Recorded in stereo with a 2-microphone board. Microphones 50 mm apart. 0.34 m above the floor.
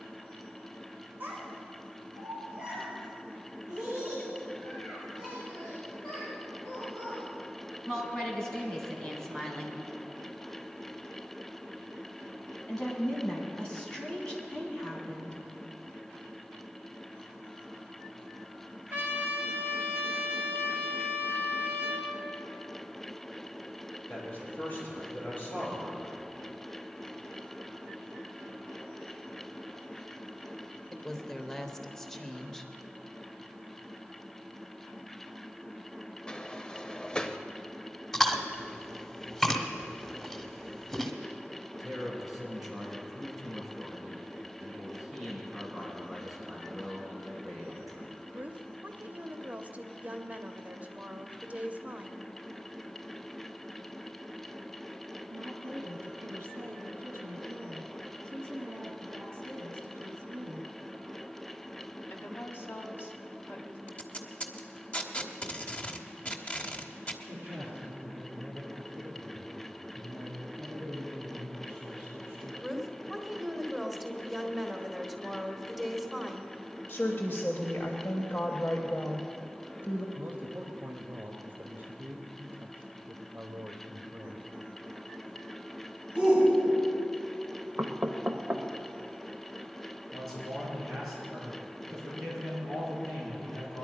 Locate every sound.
1.2 s a child speaking: 45° right (ahead or behind), 2 m; by 7.2 s 10° right (ahead or behind), 11 m
7.9 s a woman speaking: 10° left (ahead or behind), 3 m
12.7 s a woman speaking: 15° left (ahead or behind), 3.5 m
18.9 s a trumpet: 40° right (ahead or behind), 2.5 m
24.1 s a man speaking: 30° left (ahead or behind), 6 m
30.9 s a woman speaking: 10° left (ahead or behind), 0.9 m
36.3 s a sliding door: 15° left (ahead or behind), 0.8 m
38.1 s chewing: 5° left (ahead or behind), 1.5 m
41.7 s a man speaking: 5° right (ahead or behind), 3.5 m
48.3 s a woman speaking: 30° right (ahead or behind), 1.0 m
55.3 s a woman speaking: 60° right (ahead or behind), 3.5 m
62.1 s a woman speaking: 40° left (ahead or behind), 1.9 m
63.9 s tape being pulled: 25° left (ahead or behind), 1.2 m
67.3 s a man speaking: 35° right (ahead or behind), 6 m
72.6 s a woman speaking: 5° left (ahead or behind), 1.6 m
76.9 s a woman speaking: 40° left (ahead or behind), 1.1 m
80.2 s a man speaking: 35° right (ahead or behind), 1.0 m
86.2 s a shout: 25° right (ahead or behind), 2.5 m
87.8 s knocking: 30° right (ahead or behind), 0.9 m
90.1 s a man speaking: 5° left (ahead or behind), 6.5 m